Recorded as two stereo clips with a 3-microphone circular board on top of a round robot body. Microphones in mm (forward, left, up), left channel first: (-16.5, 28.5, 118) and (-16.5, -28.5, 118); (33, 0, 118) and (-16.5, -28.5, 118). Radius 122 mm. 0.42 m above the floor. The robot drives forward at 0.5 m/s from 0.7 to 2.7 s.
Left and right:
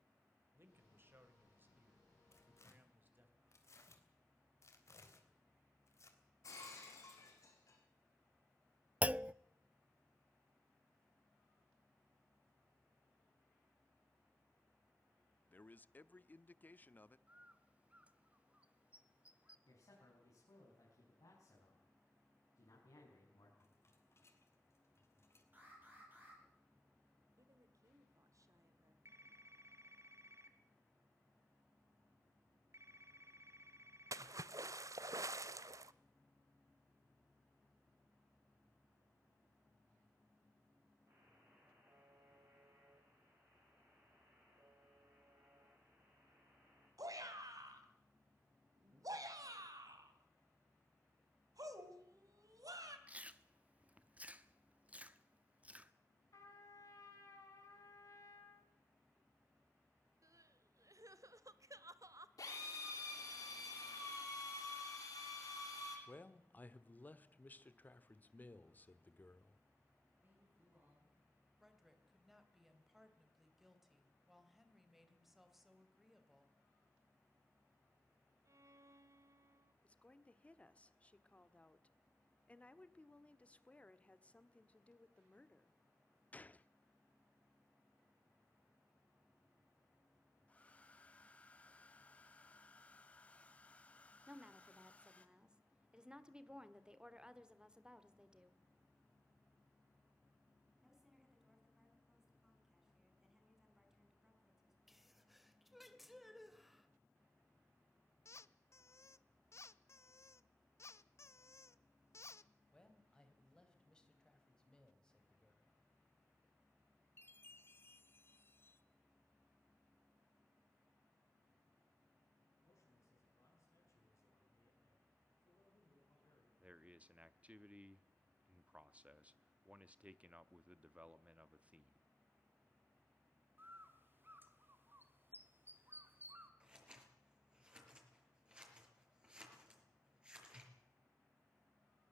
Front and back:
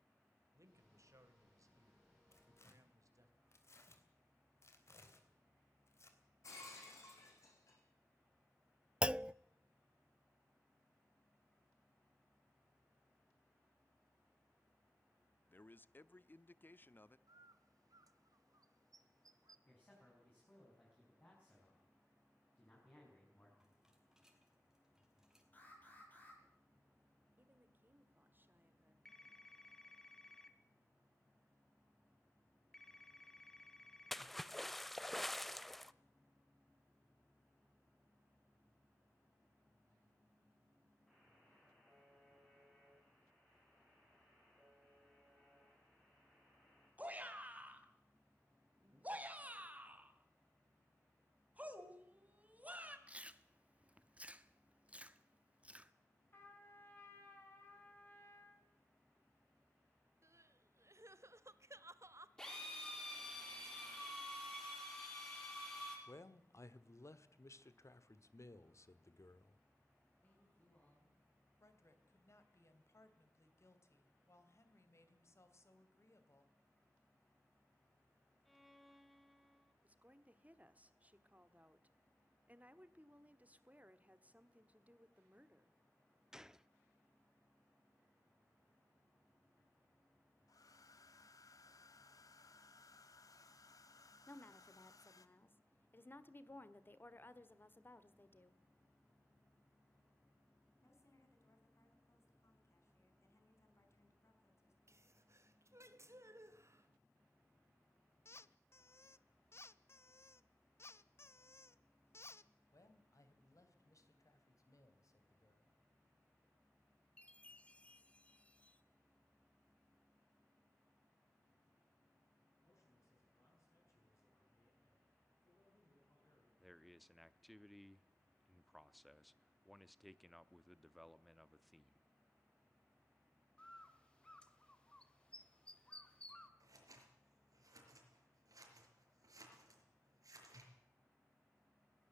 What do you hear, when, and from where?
0.5 s a man speaking: 135° right, 3 m; by 3.3 s 145° right, 4 m
2.3 s tearing paper: 60° left, 3.5 m
6.4 s breaking glass: 60° left, 5.5 m
9.0 s a clunk: 110° right, 0.6 m
15.5 s a man speaking: 55° left, 0.8 m
17.3 s a bird: 155° right, 1.0 m
19.7 s a man speaking: 90° left, 6 m
23.6 s a rattle: 130° left, 4.5 m
25.5 s an alarm: 30° right, 9 m
27.4 s a woman speaking: 100° right, 1.9 m
29.1 s a phone ringing: 50° right, 2 m
34.1 s a splash: 55° right, 0.6 m
41.1 s a buzzer: 55° right, 8 m
47.0 s a shout: 85° right, 3.5 m
53.1 s chewing: 120° right, 1.3 m
56.3 s a trumpet: 80° left, 6 m
60.2 s crying: 115° right, 0.9 m
62.4 s a drill: 110° left, 8 m
66.1 s a man speaking: 35° left, 1.4 m
70.2 s a man speaking: 35° right, 6 m
71.6 s a woman speaking: 5° right, 3 m
78.5 s a violin: 60° right, 1.5 m
79.8 s a woman speaking: 155° left, 1.6 m
86.3 s a gunshot: 135° left, 0.8 m
90.5 s a hair dryer: 25° left, 1.5 m
94.3 s a woman speaking: 15° right, 1.6 m
100.8 s a woman speaking: 5° right, 4.5 m
104.9 s a sneeze: 175° right, 3 m
108.2 s a squeak: 65° left, 0.9 m
112.7 s a man speaking: 15° left, 3 m
117.2 s a chime: 85° left, 1.4 m
122.6 s a man speaking: 60° left, 9.5 m
126.6 s a man speaking: 60° right, 1.0 m
133.6 s a bird: 40° right, 2.0 m
136.6 s scissors: 160° right, 5 m